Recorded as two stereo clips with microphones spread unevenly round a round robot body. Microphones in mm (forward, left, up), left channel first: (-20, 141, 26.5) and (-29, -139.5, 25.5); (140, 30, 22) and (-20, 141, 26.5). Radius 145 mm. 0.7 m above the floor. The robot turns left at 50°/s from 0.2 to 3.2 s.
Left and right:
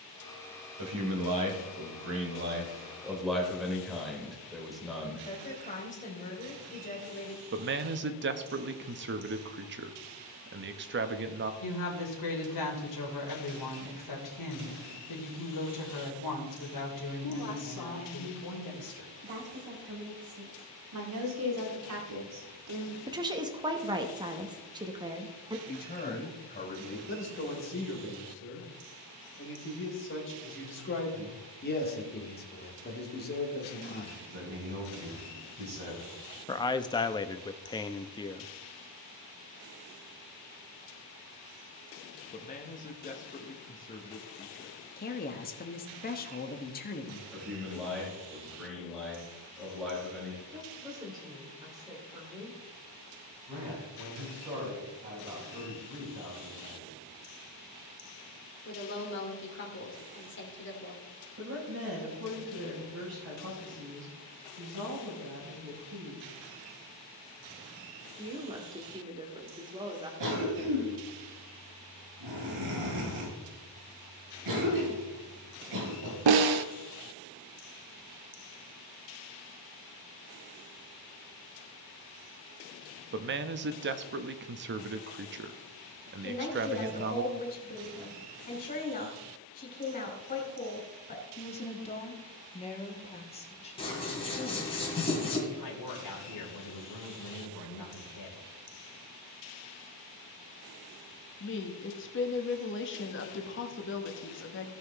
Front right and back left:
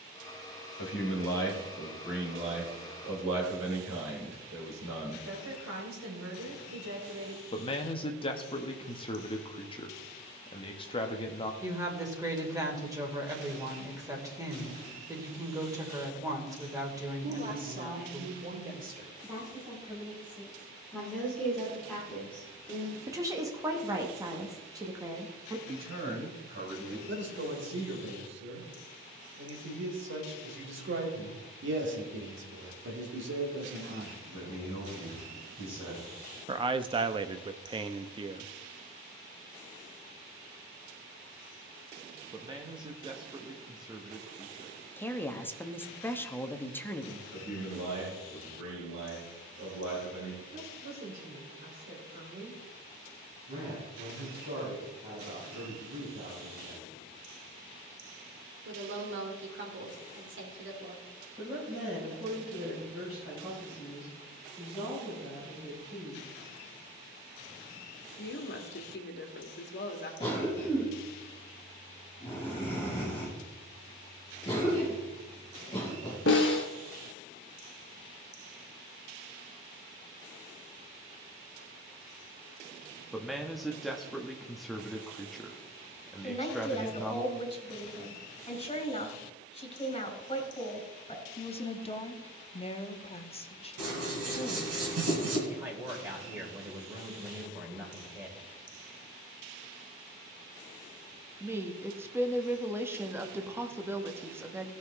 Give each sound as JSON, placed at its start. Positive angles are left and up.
{"t": 0.8, "sound": "a man speaking", "azimuth_deg": -60, "distance_m": 2.5}
{"t": 5.2, "sound": "a woman speaking", "azimuth_deg": 150, "distance_m": 3.0}
{"t": 7.5, "sound": "a man speaking", "azimuth_deg": -80, "distance_m": 0.9}
{"t": 11.6, "sound": "a woman speaking", "azimuth_deg": 70, "distance_m": 2.5}
{"t": 17.2, "sound": "a woman speaking", "azimuth_deg": 105, "distance_m": 3.5}
{"t": 19.2, "sound": "a woman speaking", "azimuth_deg": -145, "distance_m": 4.0}
{"t": 20.9, "sound": "a woman speaking", "azimuth_deg": -120, "distance_m": 2.0}
{"t": 23.1, "sound": "a woman speaking", "azimuth_deg": -155, "distance_m": 1.0}
{"t": 25.7, "sound": "a man speaking", "azimuth_deg": 145, "distance_m": 3.5}
{"t": 27.1, "sound": "a man speaking", "azimuth_deg": 135, "distance_m": 3.0}
{"t": 31.6, "sound": "a man speaking", "azimuth_deg": 140, "distance_m": 2.0}
{"t": 34.3, "sound": "a man speaking", "azimuth_deg": -145, "distance_m": 5.0}
{"t": 36.5, "sound": "a man speaking", "azimuth_deg": 140, "distance_m": 0.5}
{"t": 42.3, "sound": "a man speaking", "azimuth_deg": 105, "distance_m": 1.1}
{"t": 45.0, "sound": "a woman speaking", "azimuth_deg": 40, "distance_m": 1.1}
{"t": 47.3, "sound": "a man speaking", "azimuth_deg": 180, "distance_m": 4.0}
{"t": 50.5, "sound": "a woman speaking", "azimuth_deg": -170, "distance_m": 3.0}
{"t": 53.5, "sound": "a man speaking", "azimuth_deg": -155, "distance_m": 5.5}
{"t": 58.6, "sound": "a woman speaking", "azimuth_deg": 135, "distance_m": 2.5}
{"t": 61.4, "sound": "a woman speaking", "azimuth_deg": -140, "distance_m": 4.5}
{"t": 68.2, "sound": "a woman speaking", "azimuth_deg": -20, "distance_m": 1.6}
{"t": 70.2, "sound": "a cough", "azimuth_deg": -110, "distance_m": 5.0}
{"t": 76.3, "sound": "a snare drum", "azimuth_deg": -85, "distance_m": 0.8}
{"t": 83.1, "sound": "a man speaking", "azimuth_deg": -125, "distance_m": 0.7}
{"t": 86.2, "sound": "a woman speaking", "azimuth_deg": 25, "distance_m": 3.5}
{"t": 91.4, "sound": "a woman speaking", "azimuth_deg": 20, "distance_m": 1.4}
{"t": 93.8, "sound": "scissors", "azimuth_deg": 160, "distance_m": 3.0}
{"t": 95.5, "sound": "a man speaking", "azimuth_deg": 70, "distance_m": 2.5}
{"t": 101.4, "sound": "a woman speaking", "azimuth_deg": 70, "distance_m": 1.2}